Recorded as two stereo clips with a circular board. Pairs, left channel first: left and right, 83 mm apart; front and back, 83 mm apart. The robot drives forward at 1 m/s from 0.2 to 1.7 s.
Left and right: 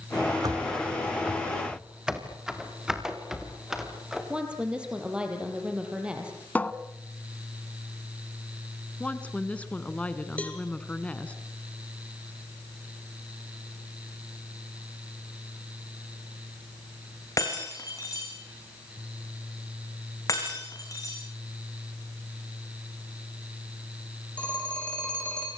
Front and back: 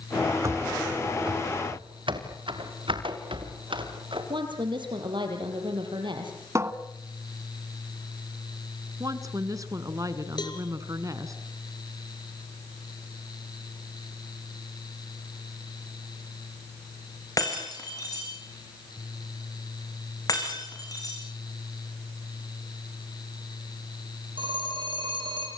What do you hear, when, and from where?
0.4 s running footsteps: 130° right, 0.5 m; by 4.2 s 175° right, 7 m
4.3 s a woman speaking: 165° right, 6 m
6.5 s a cupboard door: 150° left, 1.4 m
9.0 s a woman speaking: 160° left, 2 m
10.4 s a cowbell: 20° left, 3 m
17.4 s breaking glass: 45° left, 8 m
24.4 s a phone ringing: 165° left, 6.5 m